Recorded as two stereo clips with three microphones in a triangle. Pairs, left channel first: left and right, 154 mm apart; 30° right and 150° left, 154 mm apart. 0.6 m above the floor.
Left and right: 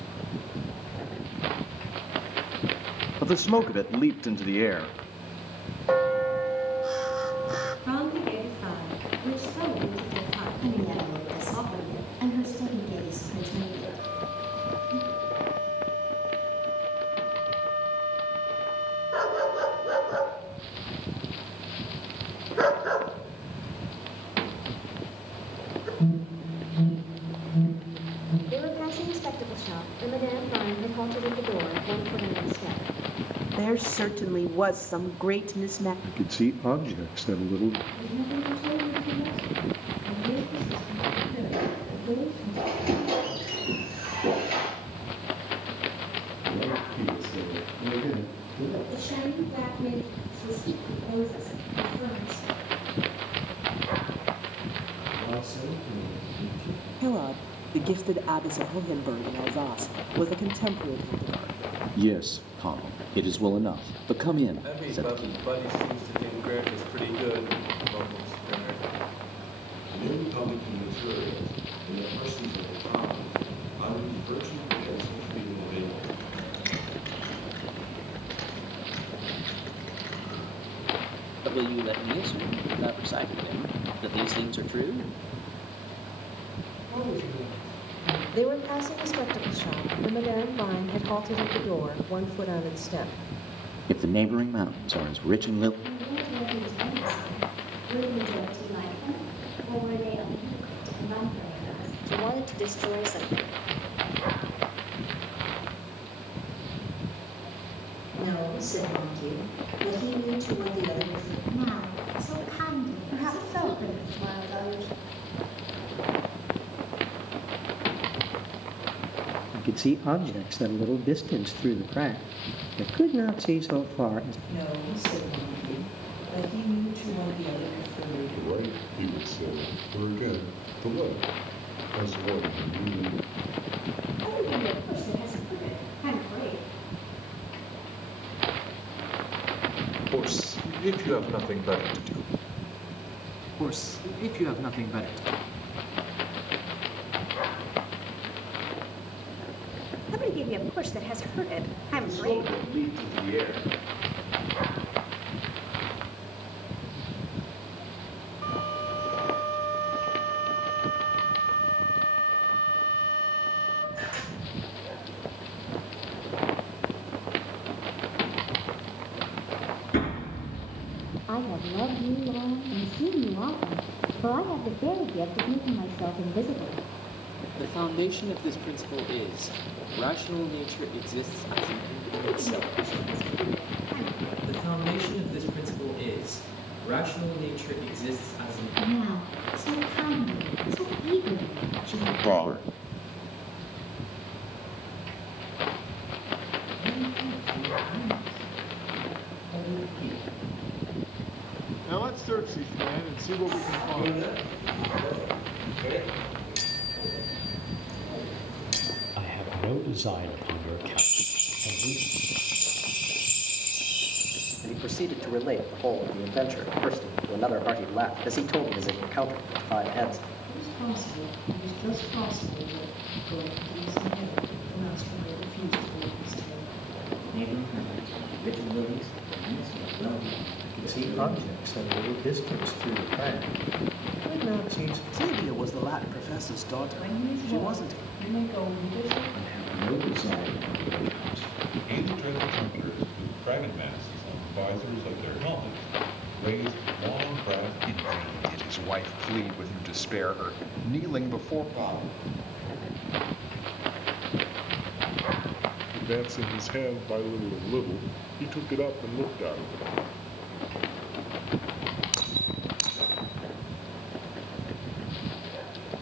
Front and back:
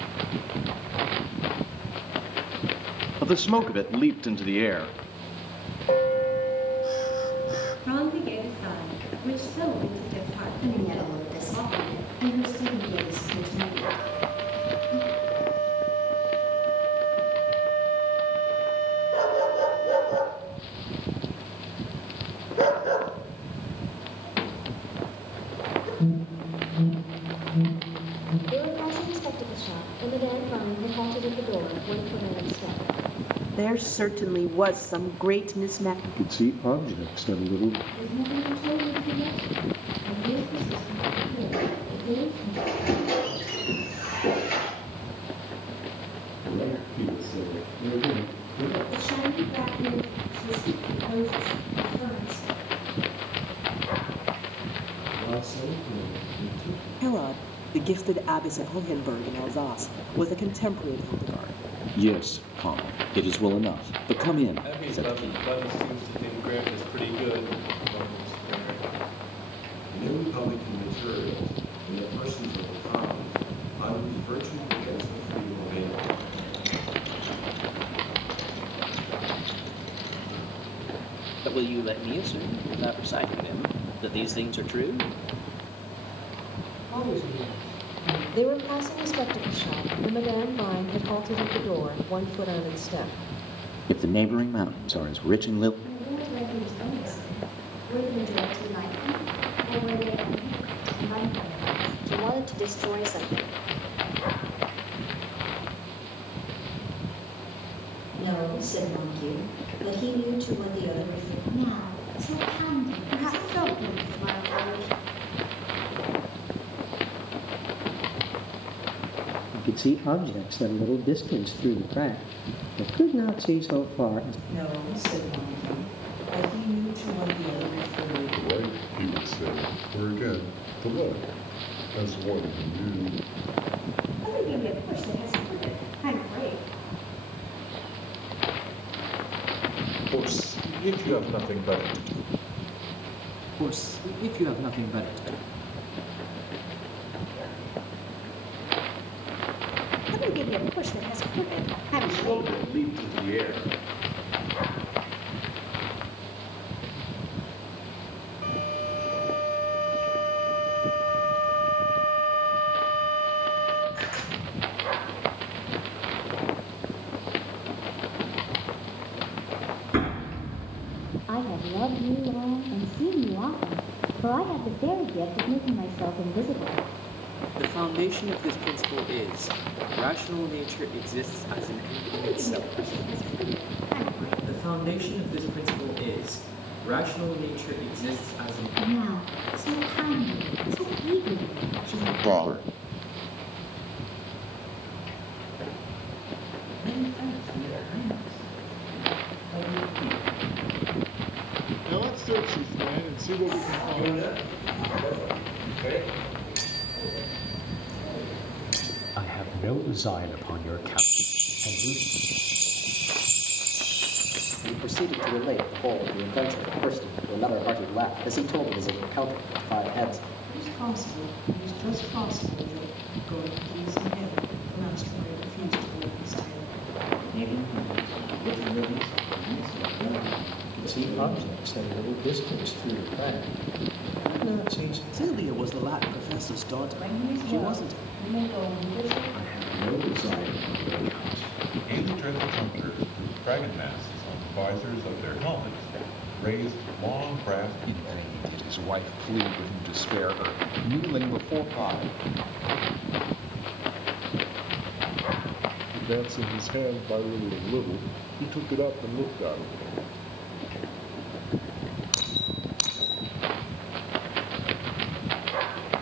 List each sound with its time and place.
3.2 s a man speaking: 40° left, 0.6 m
5.9 s a bell: 5° right, 0.7 m
7.9 s a woman speaking: 10° right, 7 m
10.6 s a woman speaking: 15° right, 4.5 m
14.0 s a flute: 60° right, 1.5 m
19.1 s a dog barking: straight ahead, 3.5 m
26.0 s an alarm: 40° left, 5 m
28.5 s a woman speaking: 20° left, 2 m
33.6 s a woman speaking: 30° left, 0.8 m
36.0 s a man speaking: 5° left, 0.6 m
37.9 s a woman speaking: 60° right, 9.5 m
41.5 s a squeak: 35° right, 9 m
46.4 s a man speaking: 60° right, 8.5 m
48.9 s a woman speaking: 55° right, 9 m
55.2 s a man speaking: 65° right, 8 m
57.0 s a woman speaking: 50° right, 0.8 m
62.0 s a man speaking: 45° right, 0.7 m
64.6 s a man speaking: 20° right, 2.5 m
69.9 s a man speaking: 50° right, 7 m
76.0 s typing on a keyboard: 15° left, 4 m
81.5 s a man speaking: 45° right, 0.9 m
86.9 s a man speaking: 75° right, 2 m
88.3 s a woman speaking: 30° left, 1.9 m
93.9 s a man speaking: 60° right, 0.6 m
95.8 s a woman speaking: 45° right, 8 m
102.1 s a woman speaking: 95° left, 1.8 m
108.2 s a woman speaking: 25° left, 7 m
111.5 s a woman speaking: 15° left, 7 m
113.1 s a woman speaking: 25° right, 4.5 m
119.5 s a man speaking: 10° right, 0.7 m
124.5 s a woman speaking: 80° left, 3.5 m
128.4 s a man speaking: 50° right, 2 m
134.2 s a woman speaking: 55° left, 4.5 m
140.1 s a man speaking: straight ahead, 1.9 m
143.6 s a man speaking: 170° left, 1.2 m
150.1 s a woman speaking: 5° right, 1.5 m
151.9 s a man speaking: 20° right, 9 m
158.4 s a flute: 135° left, 1.4 m
163.9 s a camera shutter: 30° right, 10 m
169.9 s an explosion: 80° left, 5 m
171.3 s a woman speaking: 35° left, 1.2 m
177.6 s a man speaking: 95° left, 1.0 m
182.1 s a woman speaking: 50° left, 6.5 m
184.4 s a man speaking: 45° left, 5.5 m
188.8 s a woman speaking: 50° left, 7 m
192.2 s a man speaking: 140° left, 0.6 m
196.8 s a man speaking: 35° left, 3.5 m
201.9 s a man speaking: 150° left, 1.0 m
203.5 s a bicycle bell: 45° right, 7.5 m
209.2 s a man speaking: 90° right, 1.1 m
211.0 s a drill: 100° left, 3.5 m
214.6 s a man speaking: 10° left, 1.7 m
220.5 s a woman speaking: 65° left, 6 m
227.1 s a man speaking: 5° right, 6.5 m
230.6 s a man speaking: 15° left, 2.5 m
235.1 s a man speaking: 145° left, 1.4 m
237.0 s a woman speaking: 80° left, 2.5 m
239.3 s a man speaking: 55° left, 7.5 m
241.9 s a man speaking: 55° right, 4 m
247.9 s a man speaking: straight behind, 0.8 m
251.7 s a man speaking: 75° right, 1.8 m
255.9 s a man speaking: straight behind, 0.7 m
262.1 s a squeak: 65° right, 3.5 m